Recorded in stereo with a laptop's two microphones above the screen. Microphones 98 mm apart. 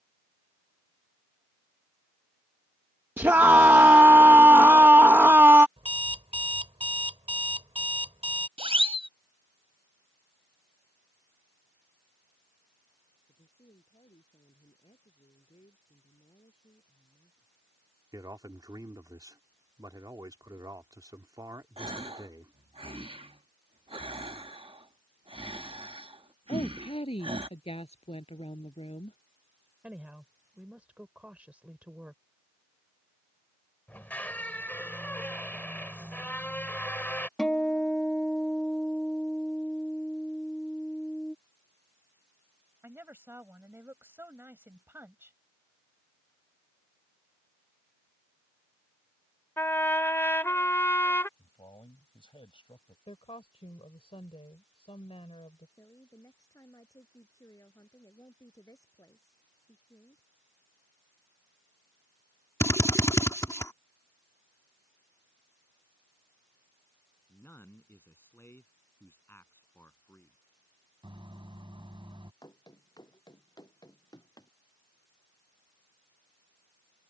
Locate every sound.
3.2 s a scream: 25° right (ahead or behind)
5.8 s an alarm clock: 80° right
8.6 s a siren: 75° right (ahead or behind)
13.3 s a woman speaking: 80° left
18.1 s a man speaking: 40° right (ahead or behind)
21.8 s a gasp: 75° right (ahead or behind)
26.5 s a woman speaking: 85° left
29.8 s a woman speaking: 15° right (ahead or behind)
33.9 s a squeak: 20° left (ahead or behind)
37.4 s a guitar: 10° left (ahead or behind)
42.8 s a woman speaking: 25° right (ahead or behind)
49.6 s a trumpet: 25° left (ahead or behind)
51.4 s a man speaking: 60° left (ahead or behind)
53.1 s a woman speaking: 85° left
55.8 s a woman speaking: 35° left (ahead or behind)
62.6 s a drill: 30° left (ahead or behind)
67.3 s a man speaking: 25° left (ahead or behind)
71.0 s a microwave: 55° right (ahead or behind)
72.4 s running footsteps: 45° left (ahead or behind); by 74.5 s 40° left (ahead or behind)